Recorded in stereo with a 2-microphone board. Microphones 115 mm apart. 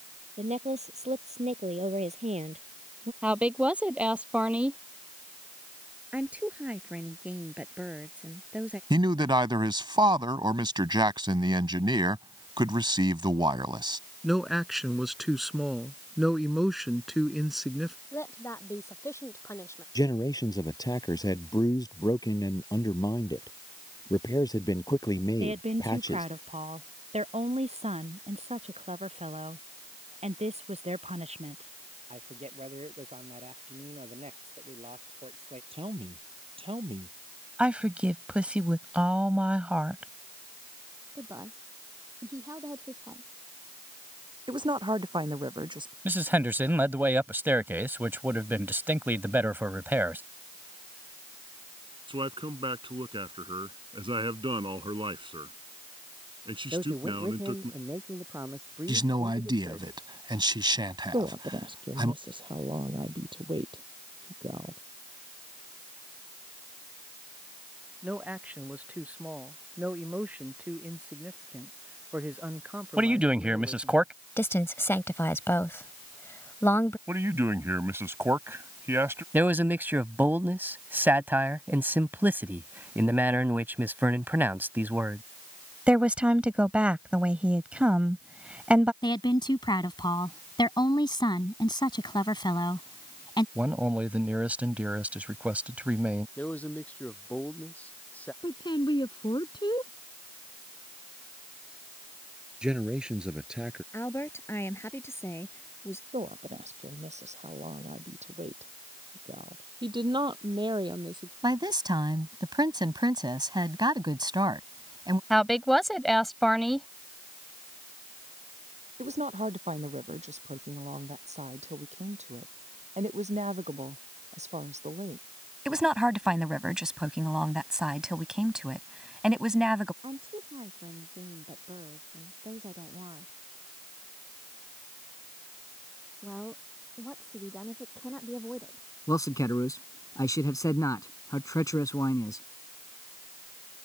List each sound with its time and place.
0.4 s a woman speaking: 80° right; by 3.1 s 75° right (ahead or behind)
3.2 s a woman speaking: 10° right (ahead or behind)
6.1 s a woman speaking: 10° right (ahead or behind)
8.9 s a man speaking: 40° right (ahead or behind)
14.2 s a man speaking: centre (ahead or behind)
18.1 s a woman speaking: 25° left (ahead or behind)
19.9 s a man speaking: 35° left (ahead or behind)
25.4 s a woman speaking: 70° right (ahead or behind)
32.1 s a man speaking: 75° right (ahead or behind)
35.7 s a man speaking: 55° right (ahead or behind)
37.6 s a woman speaking: 10° right (ahead or behind)
41.1 s a woman speaking: 30° right (ahead or behind)
44.5 s a woman speaking: 45° right (ahead or behind)
46.0 s a man speaking: 20° right (ahead or behind)
52.1 s a man speaking: 50° right (ahead or behind)
56.7 s a man speaking: 25° right (ahead or behind)
58.9 s a man speaking: 40° right (ahead or behind)
61.1 s a woman speaking: 45° right (ahead or behind)
68.0 s a man speaking: 15° right (ahead or behind)
73.0 s a man speaking: 10° right (ahead or behind)
74.4 s a woman speaking: 20° left (ahead or behind)
77.1 s a man speaking: 20° right (ahead or behind)
79.3 s a man speaking: 15° right (ahead or behind)
85.9 s a woman speaking: 10° right (ahead or behind)
89.0 s a woman speaking: 40° left (ahead or behind)
93.5 s a man speaking: 15° right (ahead or behind)
96.4 s a man speaking: 15° left (ahead or behind)
98.4 s a woman speaking: 45° left (ahead or behind)
102.6 s a man speaking: 10° right (ahead or behind)
103.9 s a woman speaking: 25° left (ahead or behind)
106.1 s a woman speaking: 85° right
109.8 s a woman speaking: 40° right (ahead or behind)
111.4 s a woman speaking: 40° right (ahead or behind)
115.3 s a woman speaking: centre (ahead or behind)
119.0 s a woman speaking: 85° right
125.7 s a woman speaking: 5° right (ahead or behind)
130.0 s a woman speaking: 50° right (ahead or behind)
136.2 s a woman speaking: 5° left (ahead or behind)
139.1 s a man speaking: 30° left (ahead or behind)